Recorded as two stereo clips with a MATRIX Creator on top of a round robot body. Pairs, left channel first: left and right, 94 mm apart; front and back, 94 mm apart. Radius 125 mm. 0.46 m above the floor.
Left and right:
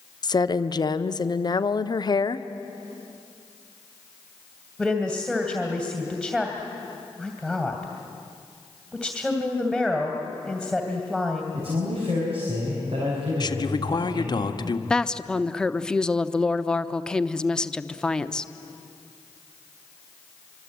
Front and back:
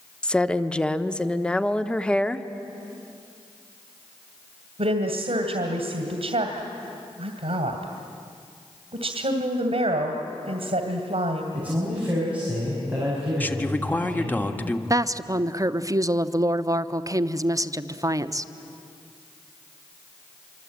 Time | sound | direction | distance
0.2 | a woman speaking | 75° left | 1.1 m
4.8 | a woman speaking | straight behind | 2.5 m
11.5 | a man speaking | 105° right | 5.5 m
13.4 | a man speaking | 65° left | 1.7 m
14.9 | a woman speaking | 165° left | 0.9 m